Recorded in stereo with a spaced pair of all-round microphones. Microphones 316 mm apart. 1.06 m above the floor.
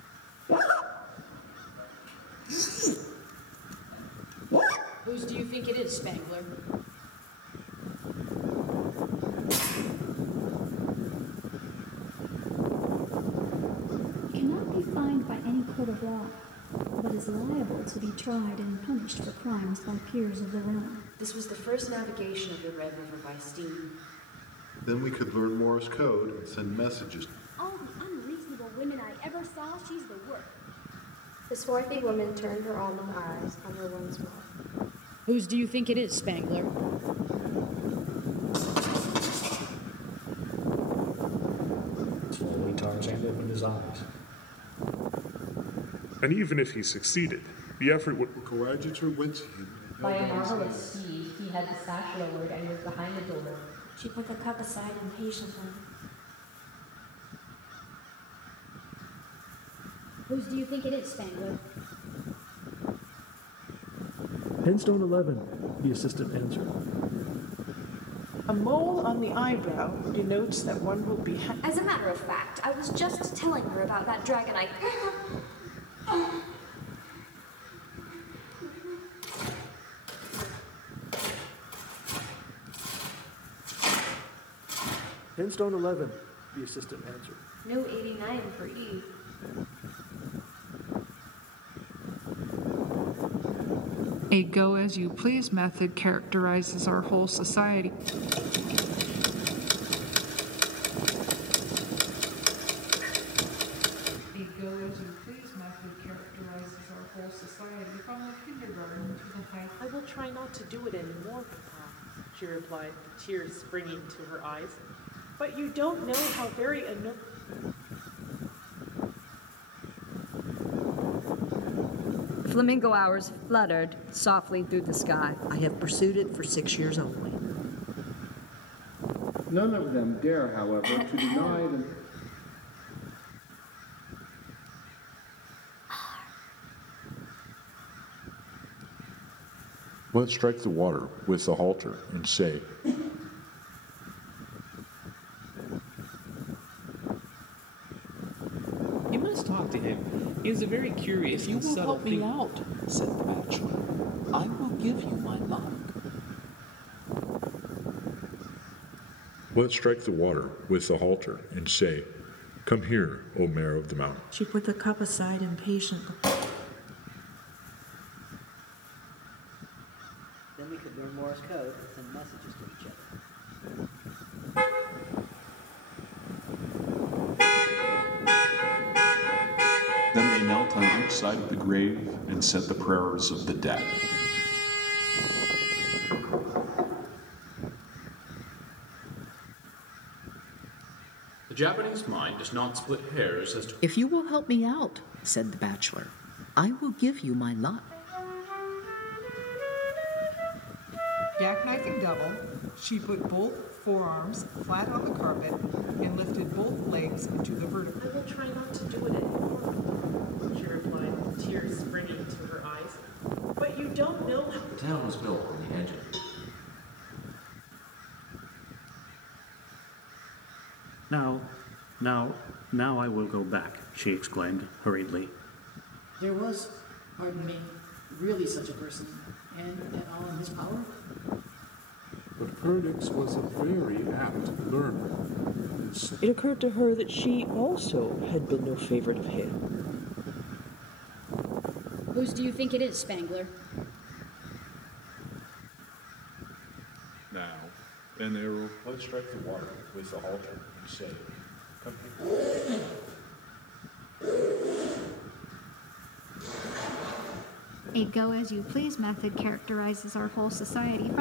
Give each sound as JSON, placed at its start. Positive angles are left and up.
{"t": 0.5, "sound": "a zipper", "side_deg": 50, "distance_m": 1.3}
{"t": 5.0, "sound": "a woman speaking", "side_deg": -70, "distance_m": 3.5}
{"t": 9.5, "sound": "a dropped coin", "side_deg": -85, "distance_m": 9.0}
{"t": 14.3, "sound": "a woman speaking", "side_deg": -25, "distance_m": 2.0}
{"t": 21.2, "sound": "a woman speaking", "side_deg": -60, "distance_m": 5.0}
{"t": 24.9, "sound": "a man speaking", "side_deg": 55, "distance_m": 1.7}
{"t": 27.4, "sound": "a woman speaking", "side_deg": 20, "distance_m": 2.5}
{"t": 31.5, "sound": "a woman speaking", "side_deg": 10, "distance_m": 4.5}
{"t": 35.3, "sound": "a woman speaking", "side_deg": -25, "distance_m": 0.6}
{"t": 38.5, "sound": "writing", "side_deg": -85, "distance_m": 9.5}
{"t": 42.3, "sound": "a man speaking", "side_deg": 30, "distance_m": 3.5}
{"t": 46.2, "sound": "a man speaking", "side_deg": 35, "distance_m": 0.8}
{"t": 48.4, "sound": "a man speaking", "side_deg": 55, "distance_m": 1.4}
{"t": 50.0, "sound": "a woman speaking", "side_deg": -10, "distance_m": 6.5}
{"t": 54.0, "sound": "a woman speaking", "side_deg": -20, "distance_m": 7.0}
{"t": 60.3, "sound": "a woman speaking", "side_deg": 5, "distance_m": 2.5}
{"t": 64.7, "sound": "a man speaking", "side_deg": 45, "distance_m": 0.6}
{"t": 68.5, "sound": "a woman speaking", "side_deg": 10, "distance_m": 2.0}
{"t": 71.6, "sound": "a woman speaking", "side_deg": -75, "distance_m": 3.5}
{"t": 74.8, "sound": "a gasp", "side_deg": -90, "distance_m": 7.0}
{"t": 79.2, "sound": "tearing paper", "side_deg": 15, "distance_m": 7.0}
{"t": 85.4, "sound": "a man speaking", "side_deg": -5, "distance_m": 1.1}
{"t": 87.6, "sound": "a woman speaking", "side_deg": -70, "distance_m": 6.5}
{"t": 94.3, "sound": "a woman speaking", "side_deg": -60, "distance_m": 0.6}
{"t": 98.0, "sound": "ticking", "side_deg": -25, "distance_m": 2.0}
{"t": 104.3, "sound": "a woman speaking", "side_deg": -30, "distance_m": 9.0}
{"t": 109.8, "sound": "a woman speaking", "side_deg": -5, "distance_m": 3.0}
{"t": 116.1, "sound": "a dropped coin", "side_deg": -30, "distance_m": 8.5}
{"t": 122.5, "sound": "a woman speaking", "side_deg": 50, "distance_m": 0.5}
{"t": 125.5, "sound": "a woman speaking", "side_deg": 45, "distance_m": 0.9}
{"t": 129.5, "sound": "a man speaking", "side_deg": 35, "distance_m": 1.6}
{"t": 130.8, "sound": "throat clearing", "side_deg": 80, "distance_m": 1.0}
{"t": 135.9, "sound": "whispering", "side_deg": 5, "distance_m": 0.6}
{"t": 140.1, "sound": "a man speaking", "side_deg": -15, "distance_m": 0.8}
{"t": 142.8, "sound": "a whoosh", "side_deg": 10, "distance_m": 9.0}
{"t": 149.1, "sound": "a man speaking", "side_deg": -25, "distance_m": 1.4}
{"t": 151.3, "sound": "a woman speaking", "side_deg": -20, "distance_m": 1.4}
{"t": 159.6, "sound": "a man speaking", "side_deg": 40, "distance_m": 0.8}
{"t": 164.3, "sound": "a woman speaking", "side_deg": -45, "distance_m": 1.3}
{"t": 166.2, "sound": "a thud", "side_deg": 15, "distance_m": 3.5}
{"t": 170.6, "sound": "a man speaking", "side_deg": -25, "distance_m": 3.5}
{"t": 174.6, "sound": "a car horn", "side_deg": 25, "distance_m": 4.5}
{"t": 180.1, "sound": "a man speaking", "side_deg": -10, "distance_m": 1.9}
{"t": 183.7, "sound": "a trumpet", "side_deg": -15, "distance_m": 8.5}
{"t": 186.1, "sound": "knocking", "side_deg": -35, "distance_m": 4.0}
{"t": 191.5, "sound": "a man speaking", "side_deg": -50, "distance_m": 2.5}
{"t": 193.8, "sound": "a woman speaking", "side_deg": 40, "distance_m": 0.5}
{"t": 197.9, "sound": "a flute", "side_deg": -5, "distance_m": 1.5}
{"t": 201.4, "sound": "a woman speaking", "side_deg": 75, "distance_m": 1.2}
{"t": 208.0, "sound": "a woman speaking", "side_deg": -45, "distance_m": 5.0}
{"t": 214.7, "sound": "a man speaking", "side_deg": -65, "distance_m": 9.0}
{"t": 216.1, "sound": "a cowbell", "side_deg": -75, "distance_m": 6.5}
{"t": 221.1, "sound": "a man speaking", "side_deg": 45, "distance_m": 0.9}
{"t": 226.2, "sound": "a man speaking", "side_deg": -65, "distance_m": 2.5}
{"t": 232.4, "sound": "a man speaking", "side_deg": 45, "distance_m": 1.0}
{"t": 236.2, "sound": "a woman speaking", "side_deg": 20, "distance_m": 0.6}
{"t": 242.1, "sound": "a woman speaking", "side_deg": -30, "distance_m": 1.4}
{"t": 247.3, "sound": "a man speaking", "side_deg": -40, "distance_m": 1.3}
{"t": 248.8, "sound": "a man speaking", "side_deg": 15, "distance_m": 4.0}
{"t": 252.2, "sound": "a zipper", "side_deg": 0, "distance_m": 8.0}
{"t": 257.9, "sound": "a woman speaking", "side_deg": 55, "distance_m": 0.6}